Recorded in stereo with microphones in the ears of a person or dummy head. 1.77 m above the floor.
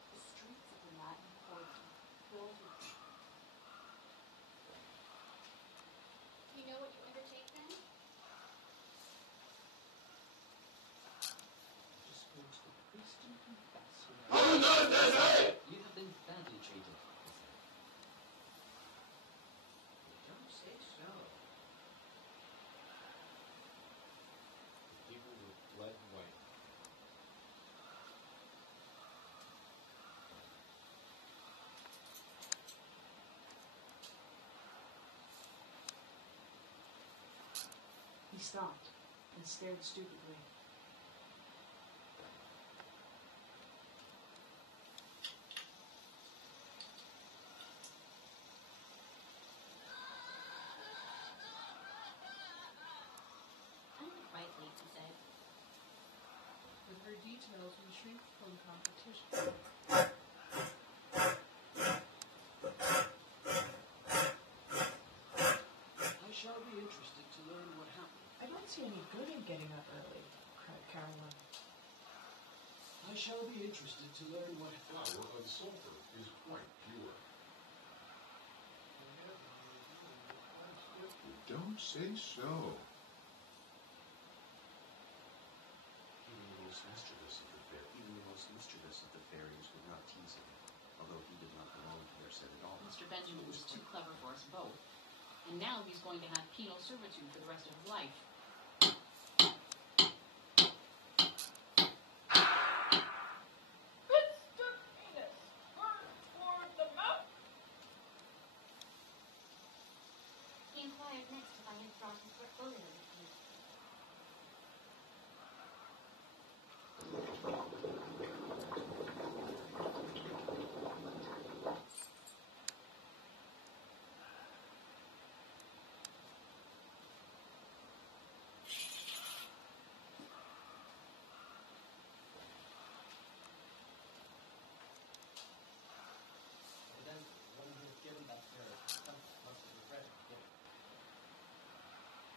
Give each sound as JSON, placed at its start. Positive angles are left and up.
{"t": 0.1, "sound": "a woman speaking", "side_deg": 15, "distance_m": 1.1}
{"t": 2.8, "sound": "a clunk", "side_deg": -5, "distance_m": 0.8}
{"t": 6.5, "sound": "a woman speaking", "side_deg": -40, "distance_m": 0.7}
{"t": 11.9, "sound": "a woman speaking", "side_deg": -10, "distance_m": 1.3}
{"t": 14.3, "sound": "a shout", "side_deg": -80, "distance_m": 0.7}
{"t": 15.6, "sound": "a man speaking", "side_deg": 0, "distance_m": 1.2}
{"t": 20.0, "sound": "a man speaking", "side_deg": -40, "distance_m": 1.4}
{"t": 24.9, "sound": "a man speaking", "side_deg": 45, "distance_m": 0.8}
{"t": 31.8, "sound": "scissors", "side_deg": -60, "distance_m": 0.8}
{"t": 38.3, "sound": "a woman speaking", "side_deg": -65, "distance_m": 0.5}
{"t": 45.2, "sound": "crushing", "side_deg": -40, "distance_m": 0.8}
{"t": 49.8, "sound": "crying", "side_deg": 45, "distance_m": 0.6}
{"t": 54.0, "sound": "a woman speaking", "side_deg": -5, "distance_m": 1.0}
{"t": 56.9, "sound": "a woman speaking", "side_deg": 50, "distance_m": 1.1}
{"t": 59.3, "sound": "sawing", "side_deg": -50, "distance_m": 1.9}
{"t": 66.2, "sound": "a man speaking", "side_deg": 10, "distance_m": 0.7}
{"t": 68.4, "sound": "a woman speaking", "side_deg": -60, "distance_m": 1.5}
{"t": 73.0, "sound": "a man speaking", "side_deg": -20, "distance_m": 0.7}
{"t": 74.9, "sound": "a man speaking", "side_deg": -50, "distance_m": 1.7}
{"t": 79.0, "sound": "a man speaking", "side_deg": -70, "distance_m": 0.7}
{"t": 81.2, "sound": "a man speaking", "side_deg": 60, "distance_m": 0.7}
{"t": 86.2, "sound": "a man speaking", "side_deg": -55, "distance_m": 1.6}
{"t": 87.9, "sound": "a man speaking", "side_deg": 50, "distance_m": 0.6}
{"t": 92.8, "sound": "a woman speaking", "side_deg": -5, "distance_m": 0.8}
{"t": 98.8, "sound": "hammering", "side_deg": -60, "distance_m": 0.7}
{"t": 102.3, "sound": "a gunshot", "side_deg": -45, "distance_m": 2.0}
{"t": 104.1, "sound": "a shout", "side_deg": 65, "distance_m": 0.6}
{"t": 110.7, "sound": "a woman speaking", "side_deg": -15, "distance_m": 1.9}
{"t": 117.0, "sound": "boiling", "side_deg": -15, "distance_m": 1.7}
{"t": 121.9, "sound": "keys jangling", "side_deg": 30, "distance_m": 1.0}
{"t": 128.6, "sound": "keys jangling", "side_deg": -25, "distance_m": 1.3}
{"t": 130.2, "sound": "writing", "side_deg": 50, "distance_m": 0.6}
{"t": 136.9, "sound": "a man speaking", "side_deg": 35, "distance_m": 1.2}